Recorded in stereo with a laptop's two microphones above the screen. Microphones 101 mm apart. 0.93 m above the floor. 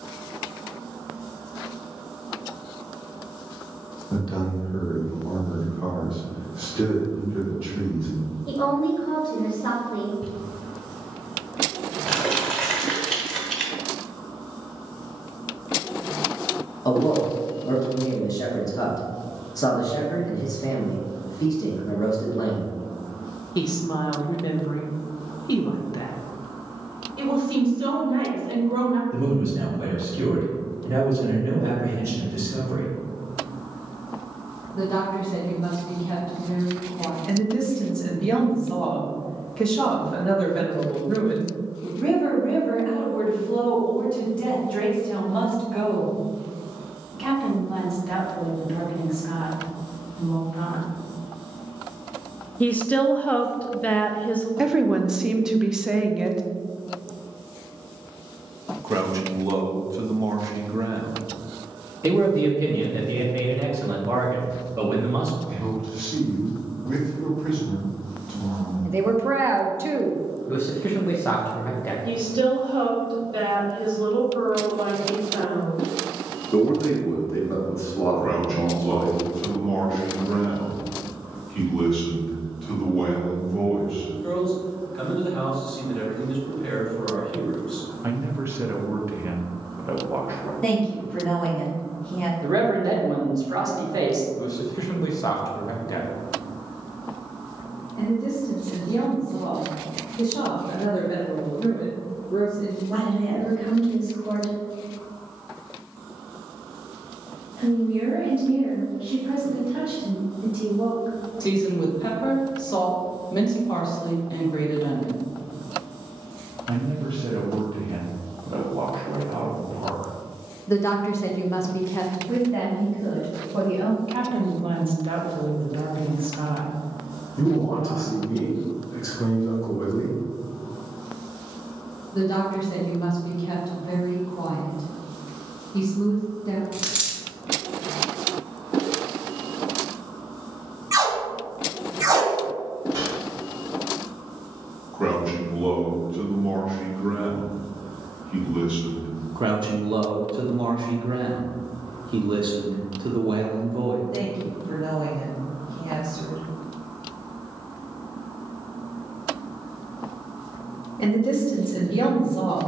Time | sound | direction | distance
4.1 | a man speaking | 50° left (ahead or behind) | 1.2 m
8.5 | a woman speaking | 50° left (ahead or behind) | 1.4 m
10.2 | crumpling | 5° left (ahead or behind) | 1.1 m
16.9 | a man speaking | 40° left (ahead or behind) | 1.1 m
23.6 | a woman speaking | 45° left (ahead or behind) | 0.6 m
27.2 | a woman speaking | 55° right (ahead or behind) | 1.2 m
29.1 | a man speaking | 35° right (ahead or behind) | 1.7 m
34.7 | a woman speaking | 15° left (ahead or behind) | 0.9 m
37.2 | a woman speaking | 10° left (ahead or behind) | 1.1 m
42.0 | a woman speaking | 10° left (ahead or behind) | 1.7 m
47.1 | a woman speaking | centre (ahead or behind) | 1.6 m
52.6 | a woman speaking | 15° left (ahead or behind) | 0.6 m
54.6 | a woman speaking | 5° right (ahead or behind) | 0.5 m
58.8 | a man speaking | 35° right (ahead or behind) | 0.6 m
62.0 | a man speaking | 30° right (ahead or behind) | 0.9 m
65.4 | a man speaking | 5° right (ahead or behind) | 1.7 m
68.8 | a woman speaking | 25° right (ahead or behind) | 0.5 m
70.5 | a man speaking | 25° left (ahead or behind) | 0.5 m
72.0 | a woman speaking | 50° right (ahead or behind) | 1.5 m
76.5 | a man speaking | 30° left (ahead or behind) | 1.0 m
78.2 | a man speaking | centre (ahead or behind) | 1.6 m
84.2 | a man speaking | 10° left (ahead or behind) | 1.5 m
88.0 | a man speaking | 25° right (ahead or behind) | 0.6 m
90.6 | a woman speaking | 10° left (ahead or behind) | 1.1 m
92.4 | a man speaking | 40° right (ahead or behind) | 1.0 m
94.4 | a man speaking | 40° left (ahead or behind) | 0.7 m
98.0 | a woman speaking | 40° left (ahead or behind) | 0.7 m
102.9 | a woman speaking | centre (ahead or behind) | 1.6 m
107.6 | a woman speaking | 15° right (ahead or behind) | 0.8 m
111.4 | a woman speaking | 45° left (ahead or behind) | 1.2 m
116.7 | a man speaking | 60° right (ahead or behind) | 0.7 m
120.7 | a woman speaking | 30° left (ahead or behind) | 0.6 m
122.3 | a woman speaking | 30° right (ahead or behind) | 1.2 m
124.0 | a woman speaking | 70° right (ahead or behind) | 1.0 m
127.4 | a man speaking | 35° left (ahead or behind) | 0.7 m
132.1 | a woman speaking | 40° left (ahead or behind) | 0.8 m
136.7 | a dropped coin | 10° right (ahead or behind) | 0.8 m
140.9 | tape being pulled | 35° right (ahead or behind) | 0.8 m
142.8 | a whoosh | 40° right (ahead or behind) | 1.4 m
144.9 | a man speaking | 10° right (ahead or behind) | 1.1 m
149.3 | a man speaking | 55° right (ahead or behind) | 0.6 m
154.1 | a woman speaking | 45° right (ahead or behind) | 0.8 m
161.0 | a woman speaking | 65° left (ahead or behind) | 1.2 m